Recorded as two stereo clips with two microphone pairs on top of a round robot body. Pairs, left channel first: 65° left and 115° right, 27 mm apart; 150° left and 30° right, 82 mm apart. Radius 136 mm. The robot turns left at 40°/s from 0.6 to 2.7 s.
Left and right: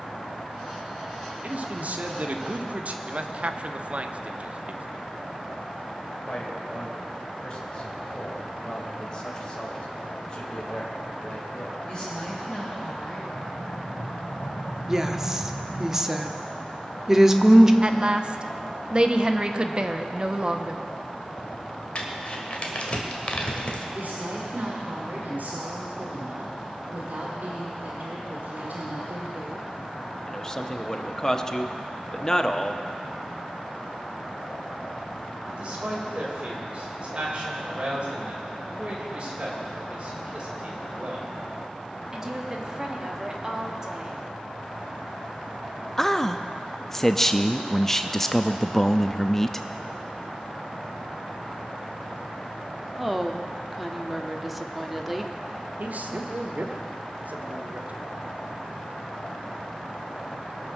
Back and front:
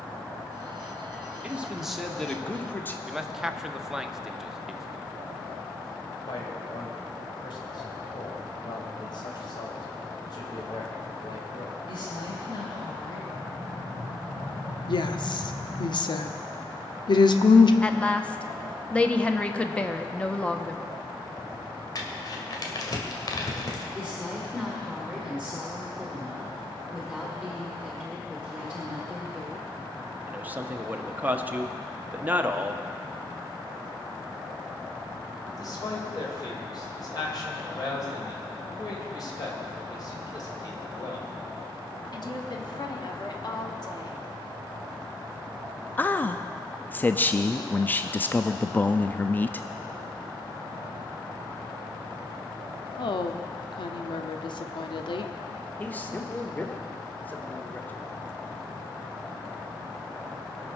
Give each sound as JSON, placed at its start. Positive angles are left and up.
{"t": 1.4, "sound": "a man speaking", "azimuth_deg": -90, "distance_m": 1.5}
{"t": 3.1, "sound": "a man speaking", "azimuth_deg": -100, "distance_m": 1.0}
{"t": 6.3, "sound": "a man speaking", "azimuth_deg": 120, "distance_m": 3.0}
{"t": 11.9, "sound": "a woman speaking", "azimuth_deg": 120, "distance_m": 4.0}
{"t": 13.3, "sound": "an explosion", "azimuth_deg": 100, "distance_m": 2.0}
{"t": 14.9, "sound": "a woman speaking", "azimuth_deg": 165, "distance_m": 1.1}
{"t": 17.8, "sound": "a woman speaking", "azimuth_deg": -135, "distance_m": 1.1}
{"t": 21.9, "sound": "crumpling", "azimuth_deg": 105, "distance_m": 1.8}
{"t": 23.9, "sound": "a woman speaking", "azimuth_deg": -125, "distance_m": 1.9}
{"t": 30.3, "sound": "a man speaking", "azimuth_deg": 20, "distance_m": 1.1}
{"t": 35.5, "sound": "a man speaking", "azimuth_deg": -170, "distance_m": 3.5}
{"t": 42.1, "sound": "a woman speaking", "azimuth_deg": 175, "distance_m": 1.9}
{"t": 46.0, "sound": "a man speaking", "azimuth_deg": 90, "distance_m": 0.7}
{"t": 53.0, "sound": "a woman speaking", "azimuth_deg": 150, "distance_m": 1.1}
{"t": 55.8, "sound": "a man speaking", "azimuth_deg": -140, "distance_m": 1.3}